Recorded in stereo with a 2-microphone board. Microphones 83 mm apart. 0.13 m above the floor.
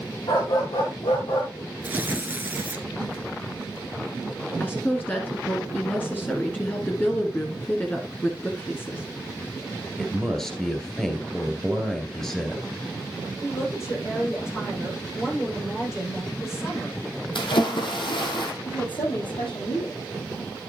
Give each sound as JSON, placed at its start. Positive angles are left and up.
{"t": 0.3, "sound": "a dog barking", "side_deg": 70, "distance_m": 4.0}
{"t": 1.8, "sound": "tearing paper", "side_deg": -25, "distance_m": 1.2}
{"t": 4.6, "sound": "a woman speaking", "side_deg": 20, "distance_m": 1.8}
{"t": 10.0, "sound": "a man speaking", "side_deg": 5, "distance_m": 2.5}
{"t": 13.4, "sound": "a woman speaking", "side_deg": 30, "distance_m": 6.0}
{"t": 17.4, "sound": "a splash", "side_deg": 75, "distance_m": 3.0}
{"t": 18.6, "sound": "a woman speaking", "side_deg": 70, "distance_m": 6.5}